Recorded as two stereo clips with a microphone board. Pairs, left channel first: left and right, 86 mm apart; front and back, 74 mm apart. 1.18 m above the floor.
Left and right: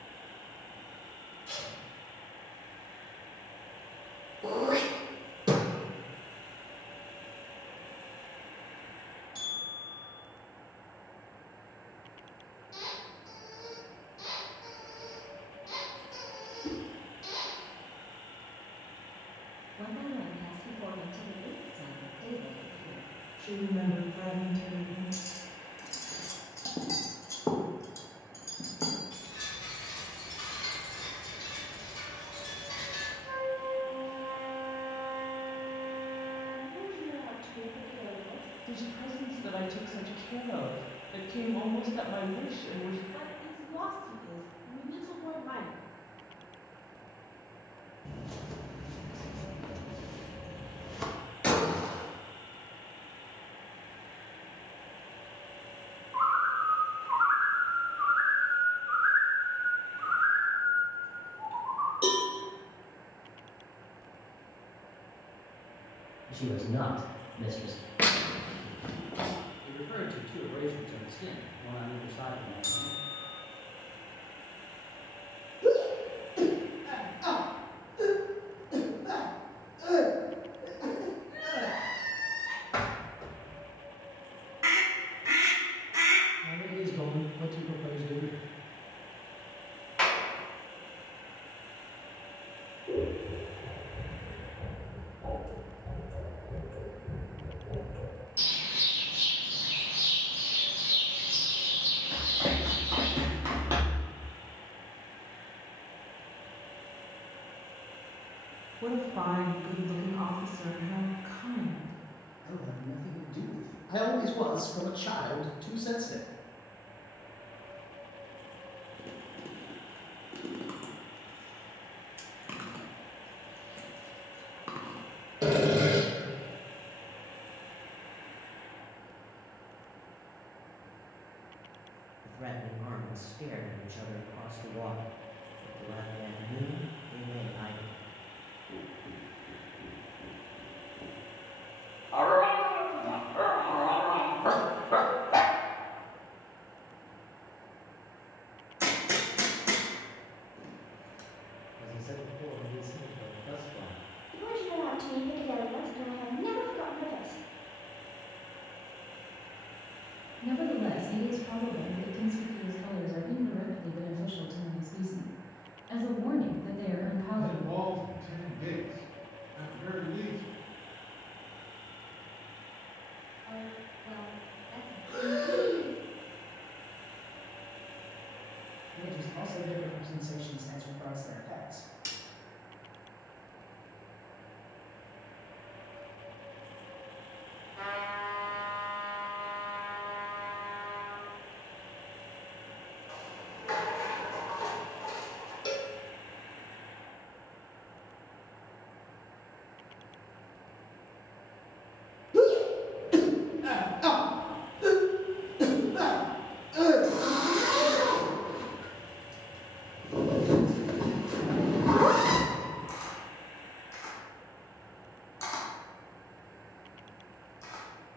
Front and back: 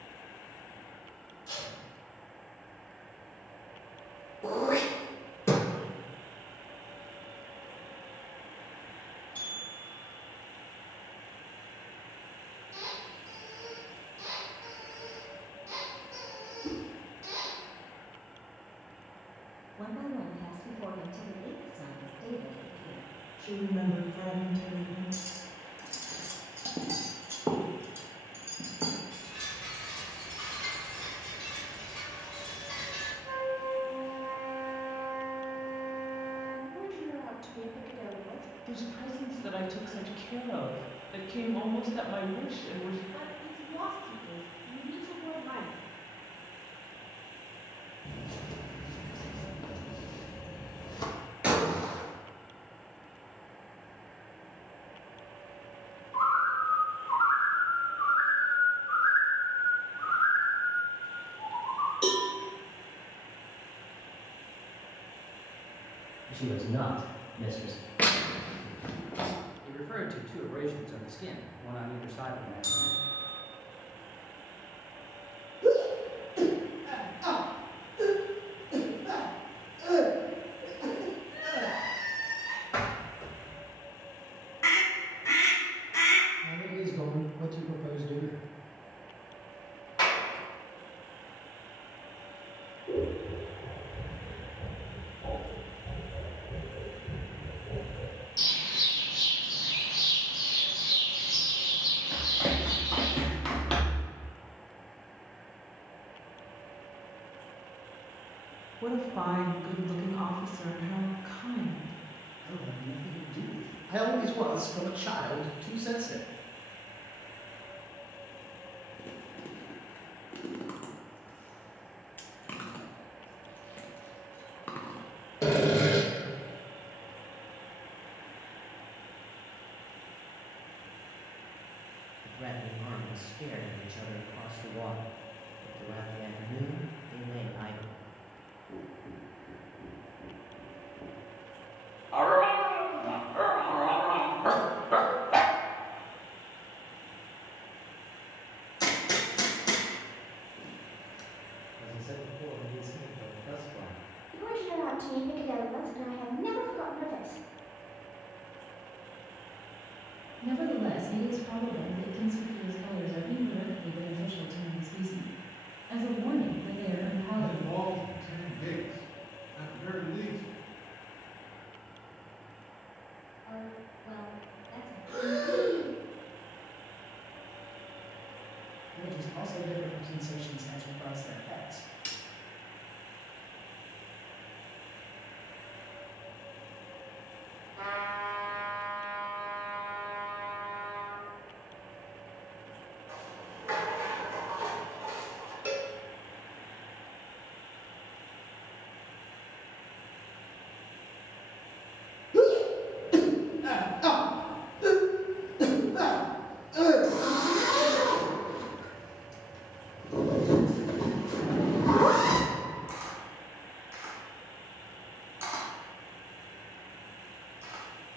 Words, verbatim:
She remembered fragmentary. Where'd you know what to do for today, Liz? Those presents that I took such care of, that came almost at my wish and were. But it's Wall Street, Liz. You need to hold money. She was not Mistress. He referred to two abrasions of the skin, one on either side of the man's hand. Now that he's gone, what do you propose doing? What a fine, good-looking officer, and how kind. I'll have nothing to do with it. I always was, from a child, too sensitive. The threatening armies stared at each other across the water, but throughout the afternoon, they lay idle. As I said before, he is king of Duskfly. Where'd you know how to name Piccadilly, Liz? And I have never forgotten her face. Nevertheless, it is probable that King Specula's colors are indirectly beneficial to many species. As a warning that they are He's unpalatable. evolved in ten days. Time for her to leave. Oh, well, that's a... Villagers also differ from sensations as regards their effects.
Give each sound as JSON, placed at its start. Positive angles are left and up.
{"t": 1.5, "sound": "tape being pulled", "azimuth_deg": 20, "distance_m": 1.5}
{"t": 4.4, "sound": "throat clearing", "azimuth_deg": -55, "distance_m": 0.7}
{"t": 9.3, "sound": "a bell", "azimuth_deg": 70, "distance_m": 2.0}
{"t": 12.7, "sound": "a squeak", "azimuth_deg": 130, "distance_m": 0.8}
{"t": 16.6, "sound": "a whoosh", "azimuth_deg": 140, "distance_m": 0.9}
{"t": 19.8, "sound": "a woman speaking", "azimuth_deg": -100, "distance_m": 0.7}
{"t": 23.4, "sound": "a woman speaking", "azimuth_deg": 10, "distance_m": 1.8}
{"t": 25.1, "sound": "cutlery clinking", "azimuth_deg": 135, "distance_m": 0.5}
{"t": 29.1, "sound": "a chime", "azimuth_deg": 80, "distance_m": 1.9}
{"t": 33.2, "sound": "a flute", "azimuth_deg": -135, "distance_m": 0.9}
{"t": 36.6, "sound": "a woman speaking", "azimuth_deg": -95, "distance_m": 1.0}
{"t": 38.7, "sound": "a woman speaking", "azimuth_deg": 85, "distance_m": 0.9}
{"t": 43.1, "sound": "a woman speaking", "azimuth_deg": 140, "distance_m": 1.7}
{"t": 48.0, "sound": "a bird", "azimuth_deg": 5, "distance_m": 0.6}
{"t": 51.4, "sound": "breaking glass", "azimuth_deg": 140, "distance_m": 1.2}
{"t": 56.1, "sound": "a bird", "azimuth_deg": -25, "distance_m": 0.6}
{"t": 62.0, "sound": "a cowbell", "azimuth_deg": 80, "distance_m": 1.6}
{"t": 66.3, "sound": "a man speaking", "azimuth_deg": 60, "distance_m": 2.0}
{"t": 68.0, "sound": "tearing paper", "azimuth_deg": 45, "distance_m": 0.6}
{"t": 69.7, "sound": "a man speaking", "azimuth_deg": 80, "distance_m": 0.8}
{"t": 72.6, "sound": "a bell", "azimuth_deg": 35, "distance_m": 1.0}
{"t": 75.6, "sound": "a shout", "azimuth_deg": 135, "distance_m": 1.7}
{"t": 81.3, "sound": "crying", "azimuth_deg": 15, "distance_m": 1.8}
{"t": 82.7, "sound": "a door slam", "azimuth_deg": 45, "distance_m": 1.6}
{"t": 84.6, "sound": "a scream", "azimuth_deg": -45, "distance_m": 0.9}
{"t": 86.4, "sound": "a man speaking", "azimuth_deg": -170, "distance_m": 0.9}
{"t": 90.0, "sound": "a clap", "azimuth_deg": 10, "distance_m": 1.0}
{"t": 92.9, "sound": "scissors", "azimuth_deg": -10, "distance_m": 1.4}
{"t": 98.4, "sound": "a bird", "azimuth_deg": -25, "distance_m": 1.1}
{"t": 102.1, "sound": "running footsteps", "azimuth_deg": -125, "distance_m": 1.6}
{"t": 108.8, "sound": "a woman speaking", "azimuth_deg": -105, "distance_m": 0.7}
{"t": 112.4, "sound": "a man speaking", "azimuth_deg": 85, "distance_m": 0.9}
{"t": 113.9, "sound": "a man speaking", "azimuth_deg": 110, "distance_m": 0.9}
{"t": 119.0, "sound": "chewing", "azimuth_deg": -50, "distance_m": 0.5}
{"t": 125.4, "sound": "sawing", "azimuth_deg": -50, "distance_m": 1.2}
{"t": 132.2, "sound": "a man speaking", "azimuth_deg": -120, "distance_m": 0.6}
{"t": 138.7, "sound": "tapping", "azimuth_deg": 55, "distance_m": 1.2}
{"t": 142.1, "sound": "a dog barking", "azimuth_deg": 75, "distance_m": 0.8}
{"t": 148.8, "sound": "a gunshot", "azimuth_deg": -30, "distance_m": 0.7}
{"t": 151.8, "sound": "a man speaking", "azimuth_deg": 135, "distance_m": 0.6}
{"t": 154.3, "sound": "a woman speaking", "azimuth_deg": 65, "distance_m": 1.3}
{"t": 160.4, "sound": "a woman speaking", "azimuth_deg": 135, "distance_m": 1.6}
{"t": 167.4, "sound": "a man speaking", "azimuth_deg": -40, "distance_m": 0.9}
{"t": 173.5, "sound": "a woman speaking", "azimuth_deg": -20, "distance_m": 1.2}
{"t": 175.1, "sound": "breathing", "azimuth_deg": 115, "distance_m": 1.7}
{"t": 178.9, "sound": "a man speaking", "azimuth_deg": -90, "distance_m": 1.3}
{"t": 182.1, "sound": "a snare drum", "azimuth_deg": -60, "distance_m": 0.7}
{"t": 187.8, "sound": "a trumpet", "azimuth_deg": -175, "distance_m": 1.6}
{"t": 193.1, "sound": "a rattle", "azimuth_deg": 135, "distance_m": 0.9}
{"t": 195.7, "sound": "a cowbell", "azimuth_deg": 115, "distance_m": 0.5}
{"t": 202.3, "sound": "a shout", "azimuth_deg": 5, "distance_m": 1.0}
{"t": 207.0, "sound": "a zipper", "azimuth_deg": -10, "distance_m": 1.7}
{"t": 211.4, "sound": "a sliding door", "azimuth_deg": -5, "distance_m": 1.0}
{"t": 212.9, "sound": "a camera shutter", "azimuth_deg": 135, "distance_m": 0.9}